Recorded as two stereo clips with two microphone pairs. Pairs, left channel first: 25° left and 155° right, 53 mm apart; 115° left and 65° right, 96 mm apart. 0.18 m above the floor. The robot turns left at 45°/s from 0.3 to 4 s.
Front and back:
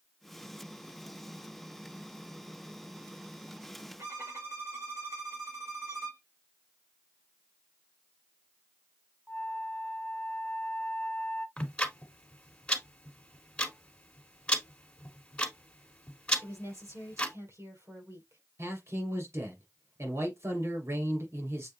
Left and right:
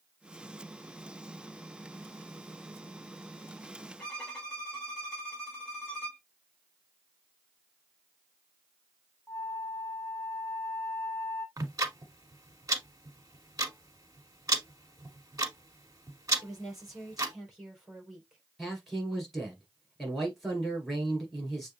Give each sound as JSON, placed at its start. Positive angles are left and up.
{"t": 4.0, "sound": "a violin", "azimuth_deg": -165, "distance_m": 2.0}
{"t": 9.3, "sound": "a flute", "azimuth_deg": 75, "distance_m": 0.9}
{"t": 11.6, "sound": "ticking", "azimuth_deg": -35, "distance_m": 1.2}
{"t": 16.4, "sound": "a woman speaking", "azimuth_deg": -155, "distance_m": 4.0}
{"t": 18.6, "sound": "a man speaking", "azimuth_deg": -155, "distance_m": 3.0}